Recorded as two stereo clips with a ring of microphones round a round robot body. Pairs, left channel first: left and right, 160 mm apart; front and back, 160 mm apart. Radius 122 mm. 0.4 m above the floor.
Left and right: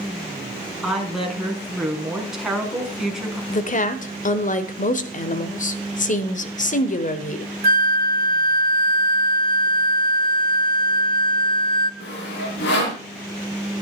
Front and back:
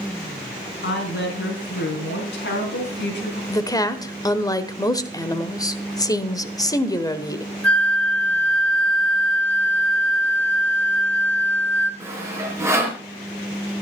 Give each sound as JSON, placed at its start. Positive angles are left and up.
{"t": 0.8, "sound": "a woman speaking", "azimuth_deg": -5, "distance_m": 4.5}
{"t": 3.5, "sound": "a woman speaking", "azimuth_deg": 65, "distance_m": 1.3}
{"t": 7.6, "sound": "a flute", "azimuth_deg": -80, "distance_m": 0.8}
{"t": 12.0, "sound": "sawing", "azimuth_deg": 105, "distance_m": 4.5}